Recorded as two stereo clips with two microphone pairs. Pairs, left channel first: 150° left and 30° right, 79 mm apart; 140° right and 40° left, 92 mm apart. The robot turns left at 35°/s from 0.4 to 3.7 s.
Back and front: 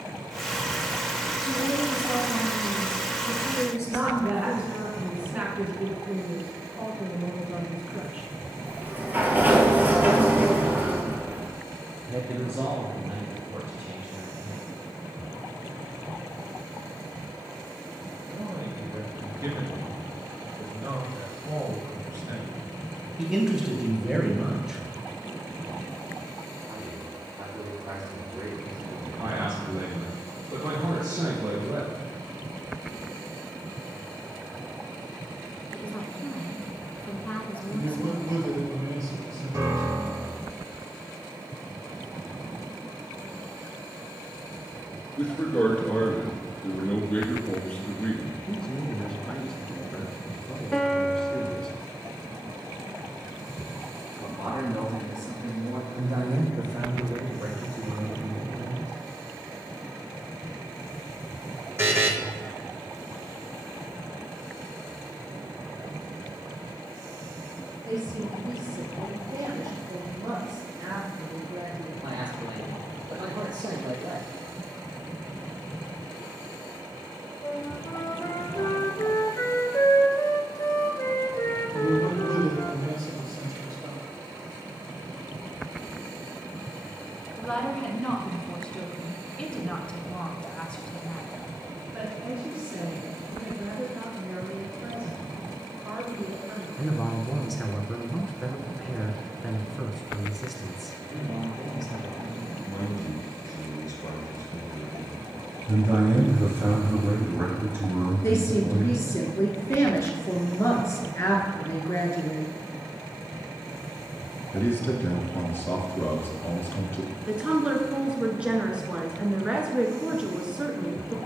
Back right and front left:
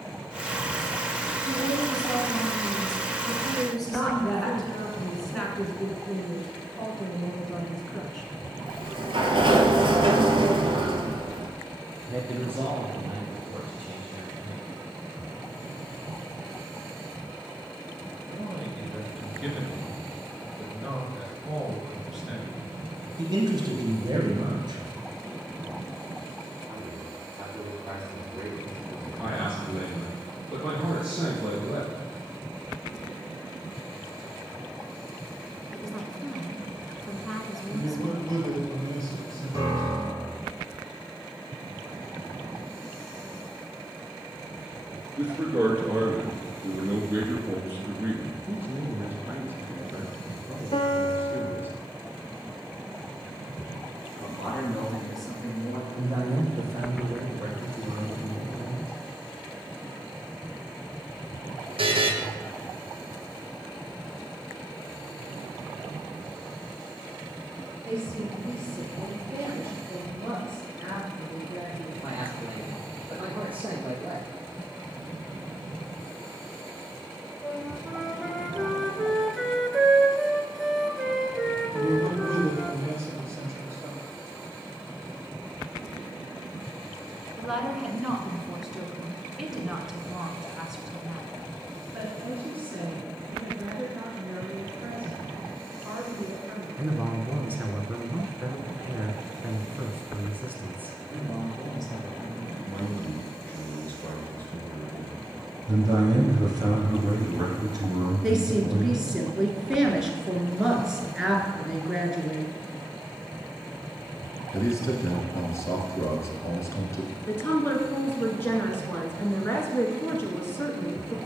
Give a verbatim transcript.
Not bad. He snapped his big fingers, altering what was on his crutch. Had been resolved the night before to change their opinion. Why he has been given but not at all understanding. He interested me very much. I asked Elena, but my heart sank like lead. With regard to Ireland, there were no greater hopes for Greece. Well, modern knowing is something more than that. The founder of the They seem recently vanished for months after we graduated. I asked Elaine, but my heart sank like that. The latter had not been forced open. It did not take long to ascertain that. But as you say, we had rather not merely a present. Hardly a present. Enneval was, however, much better prepared than at first for resistance. And Diane have found her way directly to her own. They seemed to be simply famished for months after they graduated. Eddie stepped down upon the soft rugs and almost hung to. The tumbler pools were generous ones, and the raspberry cordial was certainly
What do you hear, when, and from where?
1.4 s a woman speaking: 90° right, 2 m; by 4.9 s 170° right, 2 m
3.9 s a woman speaking: 60° right, 1.6 m
8.7 s a sliding door: 35° left, 0.9 m
12.1 s a man speaking: 5° right, 1.3 m
18.1 s a man speaking: 40° right, 2.5 m
23.2 s a man speaking: 55° left, 1.8 m
26.7 s a man speaking: 20° right, 3 m
29.2 s a man speaking: 35° right, 2.5 m
35.7 s a woman speaking: 125° left, 1.1 m
37.7 s a man speaking: straight ahead, 3 m
39.5 s a piano: 5° left, 3 m
45.2 s a man speaking: 95° left, 1.5 m
48.5 s a man speaking: 80° left, 1.4 m
50.7 s a piano: 130° right, 0.6 m
54.2 s a man speaking: 55° right, 2 m
55.9 s a man speaking: 20° right, 2.5 m
61.8 s a buzzer: 30° left, 1.0 m
67.8 s a woman speaking: 20° right, 3 m
72.0 s a man speaking: 30° right, 3 m
77.4 s a flute: 125° left, 0.9 m
81.7 s a man speaking: 15° right, 2.5 m
87.4 s a woman speaking: 110° left, 1.1 m
91.9 s a woman speaking: 10° left, 1.3 m
96.8 s a man speaking: 65° left, 1.1 m
101.1 s a man speaking: 55° right, 2.5 m
102.7 s a man speaking: 160° left, 1.7 m
105.7 s a man speaking: 20° left, 2.5 m
108.2 s a woman speaking: 120° left, 1.5 m
114.5 s a man speaking: 170° right, 1.4 m
117.3 s a woman speaking: 95° right, 1.5 m